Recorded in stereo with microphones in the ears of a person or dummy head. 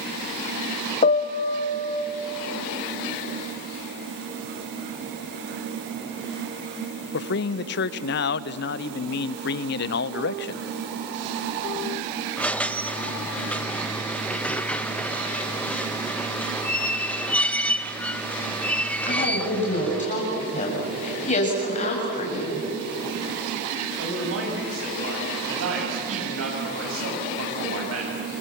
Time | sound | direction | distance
1.0 | a piano | 40° left (ahead or behind) | 0.7 m
7.1 | a man speaking | 65° left (ahead or behind) | 0.8 m
12.4 | a squeak | 5° left (ahead or behind) | 0.7 m
19.1 | a woman speaking | 40° left (ahead or behind) | 6.5 m
24.0 | a man speaking | 85° right | 7.5 m